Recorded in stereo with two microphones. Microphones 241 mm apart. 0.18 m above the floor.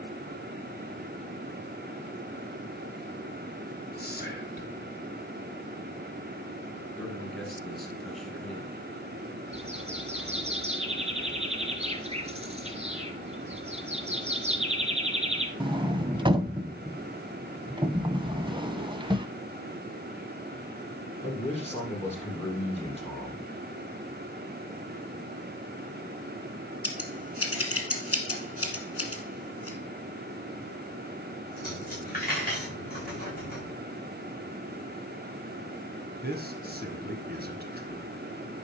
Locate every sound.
4.0 s whispering: 40° left (ahead or behind), 2.5 m
7.0 s a man speaking: centre (ahead or behind), 2.5 m
9.5 s a bird: 25° right (ahead or behind), 1.2 m
15.6 s a sliding door: 20° right (ahead or behind), 0.6 m
21.2 s a man speaking: 25° left (ahead or behind), 6.5 m
26.8 s scissors: 65° left (ahead or behind), 2 m
31.6 s a dropped coin: 40° left (ahead or behind), 5 m
36.2 s a man speaking: 40° right (ahead or behind), 1.7 m